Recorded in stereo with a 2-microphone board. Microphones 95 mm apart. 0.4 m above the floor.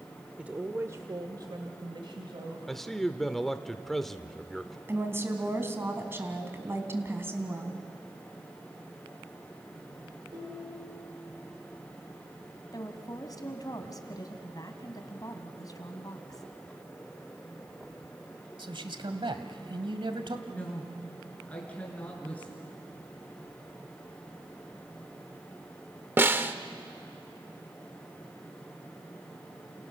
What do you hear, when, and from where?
0.4 s a woman speaking: 10° right (ahead or behind), 1.1 m; by 2.6 s 65° right (ahead or behind), 2.5 m
2.7 s a man speaking: 5° left (ahead or behind), 0.9 m
4.9 s a woman speaking: 25° right (ahead or behind), 2.5 m
10.3 s dishes clattering: 60° right (ahead or behind), 9.5 m
12.7 s a woman speaking: 40° left (ahead or behind), 2 m
18.6 s a man speaking: 60° right (ahead or behind), 1.8 m
20.5 s a woman speaking: 15° left (ahead or behind), 5.5 m
26.2 s a snare drum: 25° right (ahead or behind), 0.9 m